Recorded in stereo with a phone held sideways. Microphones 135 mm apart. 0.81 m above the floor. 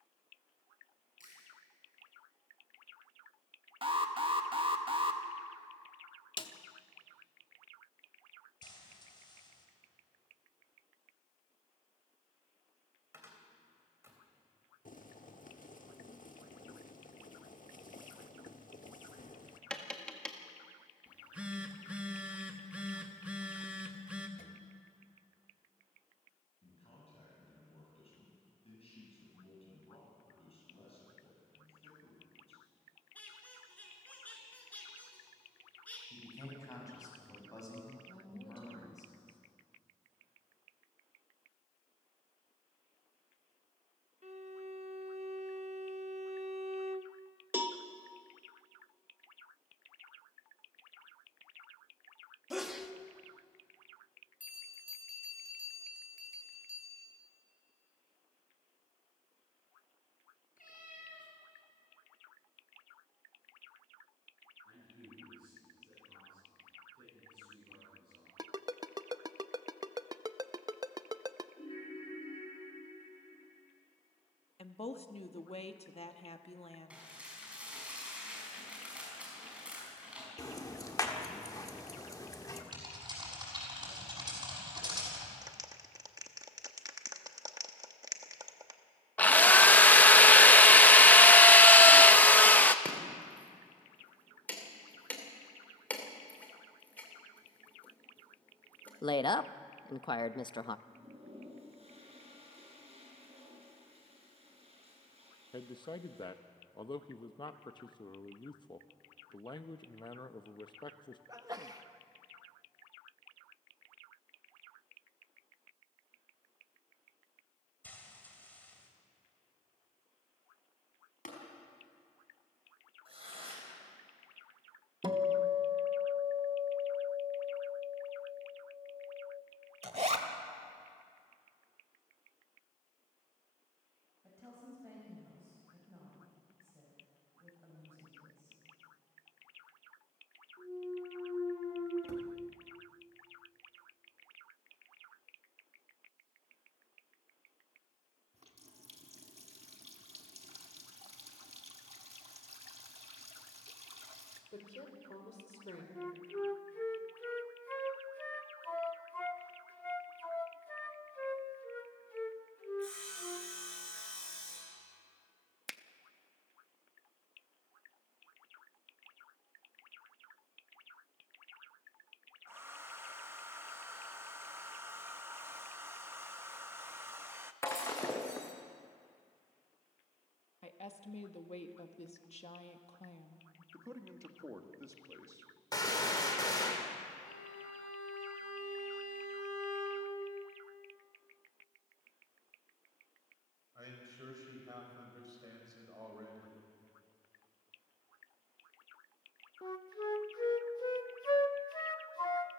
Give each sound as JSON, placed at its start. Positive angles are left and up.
{"t": 1.2, "sound": "chewing", "side_deg": 70, "distance_m": 8.0}
{"t": 3.8, "sound": "an alarm", "side_deg": -40, "distance_m": 1.3}
{"t": 6.4, "sound": "a snare drum", "side_deg": 40, "distance_m": 1.0}
{"t": 8.6, "sound": "frying", "side_deg": 35, "distance_m": 3.5}
{"t": 13.1, "sound": "a cupboard door", "side_deg": -20, "distance_m": 3.0}
{"t": 14.8, "sound": "boiling", "side_deg": 80, "distance_m": 1.1}
{"t": 19.7, "sound": "tapping", "side_deg": 5, "distance_m": 1.7}
{"t": 21.1, "sound": "a phone buzzing", "side_deg": -10, "distance_m": 1.6}
{"t": 24.4, "sound": "a drawer", "side_deg": 75, "distance_m": 1.8}
{"t": 26.6, "sound": "a man speaking", "side_deg": 50, "distance_m": 6.5}
{"t": 33.1, "sound": "a squeak", "side_deg": 10, "distance_m": 3.5}
{"t": 36.1, "sound": "a man speaking", "side_deg": 25, "distance_m": 6.0}
{"t": 38.1, "sound": "a woman speaking", "side_deg": 40, "distance_m": 4.0}
{"t": 44.2, "sound": "a violin", "side_deg": -55, "distance_m": 0.8}
{"t": 47.5, "sound": "a cowbell", "side_deg": -15, "distance_m": 1.0}
{"t": 52.5, "sound": "a sneeze", "side_deg": 0, "distance_m": 1.5}
{"t": 54.4, "sound": "a bell", "side_deg": 80, "distance_m": 6.5}
{"t": 60.6, "sound": "a cat meowing", "side_deg": 85, "distance_m": 4.5}
{"t": 64.7, "sound": "a man speaking", "side_deg": -35, "distance_m": 9.0}
{"t": 68.4, "sound": "a ringtone", "side_deg": -30, "distance_m": 0.5}
{"t": 71.6, "sound": "a ringtone", "side_deg": 40, "distance_m": 6.0}
{"t": 74.6, "sound": "a woman speaking", "side_deg": 50, "distance_m": 1.0}
{"t": 76.9, "sound": "dishes clattering", "side_deg": -10, "distance_m": 5.5}
{"t": 80.4, "sound": "ticking", "side_deg": 25, "distance_m": 1.8}
{"t": 82.7, "sound": "typing on a keyboard", "side_deg": -30, "distance_m": 6.5}
{"t": 85.4, "sound": "a clap", "side_deg": -25, "distance_m": 1.1}
{"t": 89.2, "sound": "a drill", "side_deg": 10, "distance_m": 0.7}
{"t": 92.8, "sound": "chopping", "side_deg": 10, "distance_m": 2.5}
{"t": 99.0, "sound": "a woman speaking", "side_deg": 35, "distance_m": 0.5}
{"t": 100.9, "sound": "a toilet flushing", "side_deg": -50, "distance_m": 4.5}
{"t": 105.5, "sound": "a man speaking", "side_deg": 35, "distance_m": 0.6}
{"t": 111.3, "sound": "a sneeze", "side_deg": -30, "distance_m": 0.9}
{"t": 117.8, "sound": "frying", "side_deg": 10, "distance_m": 2.5}
{"t": 121.2, "sound": "tapping", "side_deg": 80, "distance_m": 3.5}
{"t": 123.0, "sound": "tearing paper", "side_deg": -45, "distance_m": 5.0}
{"t": 125.0, "sound": "a guitar", "side_deg": -35, "distance_m": 1.0}
{"t": 129.8, "sound": "a zipper", "side_deg": -55, "distance_m": 1.4}
{"t": 134.2, "sound": "a woman speaking", "side_deg": -20, "distance_m": 5.0}
{"t": 140.6, "sound": "a clunk", "side_deg": 30, "distance_m": 9.5}
{"t": 142.0, "sound": "a cupboard door", "side_deg": -25, "distance_m": 1.8}
{"t": 148.3, "sound": "a running tap", "side_deg": -50, "distance_m": 1.3}
{"t": 154.5, "sound": "a woman speaking", "side_deg": 55, "distance_m": 3.0}
{"t": 155.9, "sound": "a flute", "side_deg": 10, "distance_m": 1.1}
{"t": 162.8, "sound": "sawing", "side_deg": 10, "distance_m": 5.5}
{"t": 165.7, "sound": "a finger snap", "side_deg": 0, "distance_m": 0.6}
{"t": 172.5, "sound": "a hair dryer", "side_deg": -15, "distance_m": 0.7}
{"t": 177.6, "sound": "breaking glass", "side_deg": 20, "distance_m": 3.0}
{"t": 180.6, "sound": "a woman speaking", "side_deg": 55, "distance_m": 1.2}
{"t": 183.7, "sound": "a man speaking", "side_deg": -25, "distance_m": 1.4}
{"t": 185.7, "sound": "a gunshot", "side_deg": 30, "distance_m": 2.5}
{"t": 187.2, "sound": "a violin", "side_deg": 80, "distance_m": 5.0}
{"t": 193.8, "sound": "a man speaking", "side_deg": -30, "distance_m": 4.5}
{"t": 199.6, "sound": "a flute", "side_deg": 30, "distance_m": 0.8}